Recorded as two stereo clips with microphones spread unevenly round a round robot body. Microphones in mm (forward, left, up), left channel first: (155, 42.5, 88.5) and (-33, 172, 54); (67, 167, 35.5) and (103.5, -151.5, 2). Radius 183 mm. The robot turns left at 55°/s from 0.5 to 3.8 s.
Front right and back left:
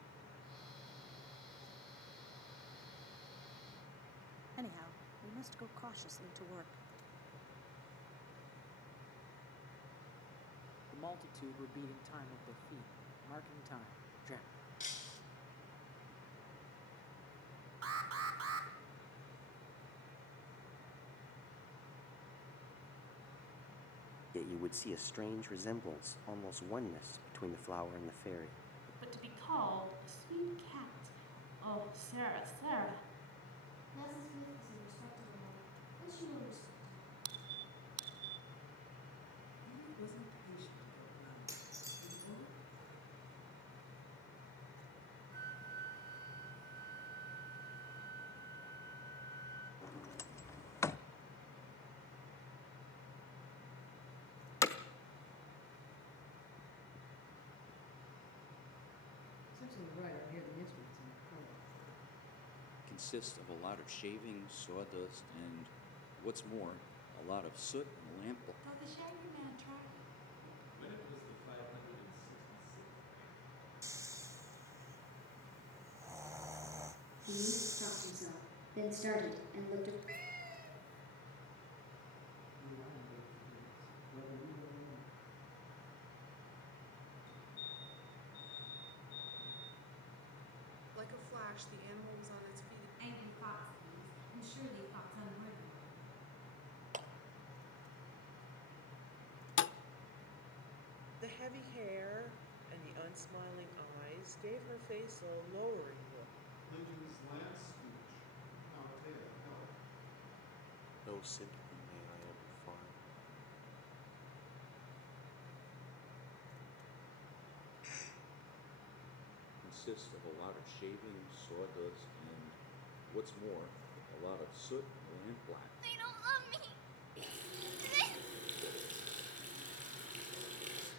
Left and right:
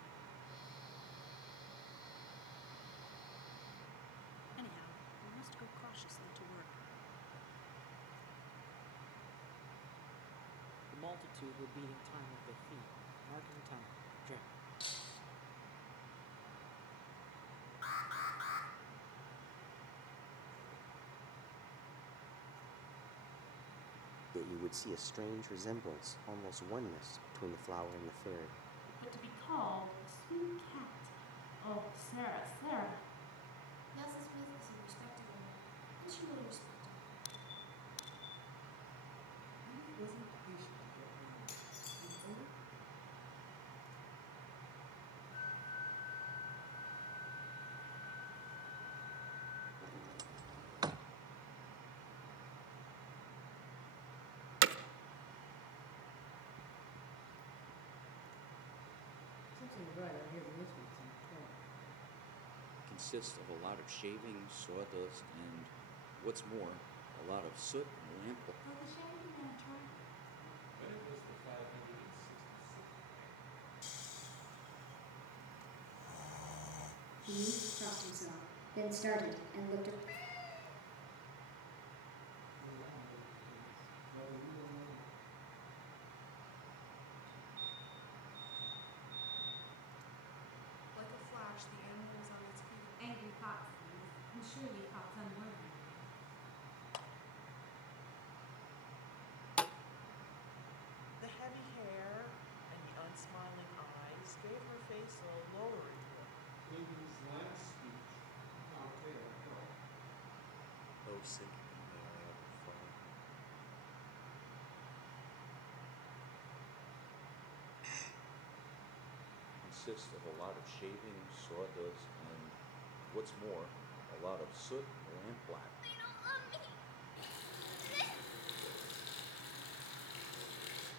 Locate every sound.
4.6 s a woman speaking: 95° left, 0.8 m
10.9 s a man speaking: 110° right, 1.1 m
14.8 s breaking glass: 20° left, 3.5 m
17.8 s an alarm: 155° left, 3.5 m
24.3 s a man speaking: 125° right, 0.7 m
29.0 s a woman speaking: 155° left, 3.5 m
33.9 s a woman speaking: 115° right, 6.5 m
37.2 s a squeak: 150° left, 0.8 m
39.7 s a woman speaking: 35° right, 7 m
41.5 s dishes clattering: 70° left, 8.5 m
45.3 s a flute: 115° left, 3 m
49.8 s a sliding door: 115° right, 0.6 m
54.6 s hammering: 115° right, 0.9 m
56.2 s footsteps: 65° right, 0.6 m; by 57.9 s 145° right, 1.2 m
59.5 s a man speaking: 20° left, 6.5 m
62.9 s a man speaking: 70° right, 0.8 m
68.6 s a woman speaking: 155° left, 5.5 m
70.8 s a man speaking: 80° right, 10 m
73.8 s snoring: 70° left, 1.3 m
77.3 s a woman speaking: 150° right, 8 m
80.0 s a cat meowing: 95° left, 3.5 m
82.6 s a man speaking: 110° right, 5 m
87.3 s a fire alarm: 70° right, 8 m
91.0 s a woman speaking: 145° left, 3 m
93.0 s a woman speaking: 170° right, 4.5 m
96.9 s a clap: 95° left, 2.0 m
99.6 s a thud: 5° left, 0.7 m
101.2 s a woman speaking: 105° left, 2 m
106.7 s a man speaking: 40° right, 8.5 m
111.0 s a man speaking: 30° left, 1.9 m
117.8 s a cough: 55° right, 3 m
119.6 s a man speaking: straight ahead, 1.5 m
125.8 s crying: 160° left, 0.6 m
127.2 s a running tap: 90° left, 9 m